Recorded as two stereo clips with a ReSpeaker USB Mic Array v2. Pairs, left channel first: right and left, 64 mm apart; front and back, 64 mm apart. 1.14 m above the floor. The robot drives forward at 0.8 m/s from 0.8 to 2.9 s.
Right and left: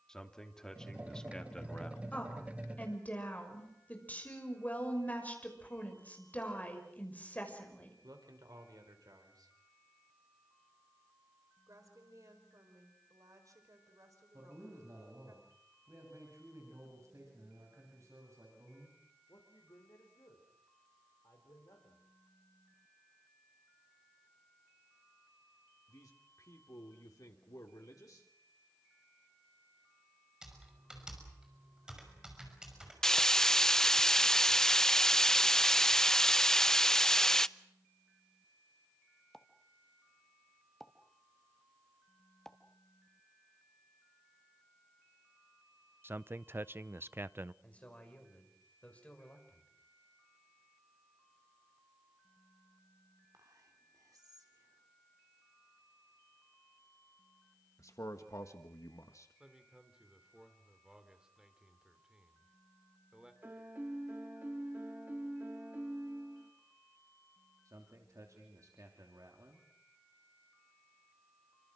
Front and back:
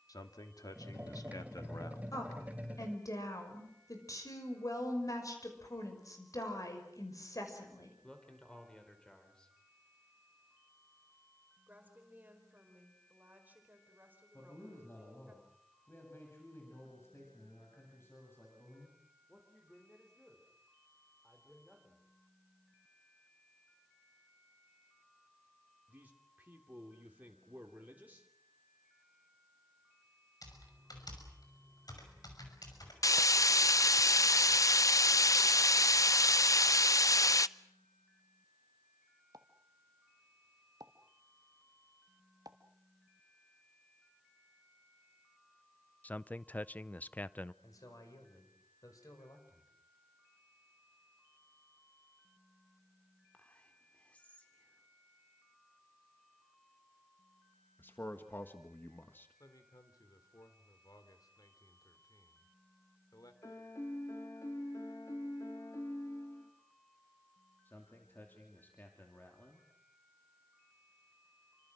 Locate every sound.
0.1 s a man speaking: 10° right, 2.5 m; by 2.0 s 15° right, 1.7 m
2.1 s a woman speaking: 25° right, 6.5 m
8.0 s a man speaking: 80° left, 4.5 m
11.7 s a woman speaking: 120° left, 4.5 m
14.3 s a man speaking: 50° left, 7.5 m
19.3 s a man speaking: 75° right, 4.5 m
25.9 s a man speaking: 115° right, 3 m
30.4 s typing on a keyboard: 10° left, 6 m
33.0 s frying: 10° right, 0.5 m
39.3 s a pop: 175° right, 1.4 m
46.0 s a man speaking: 55° left, 0.6 m
47.6 s a man speaking: 20° right, 5 m
53.3 s whispering: 70° left, 4 m
57.8 s a man speaking: 55° right, 1.5 m
59.4 s a man speaking: 10° left, 3 m
63.4 s a piano: 30° left, 3 m
67.7 s a man speaking: 60° left, 3 m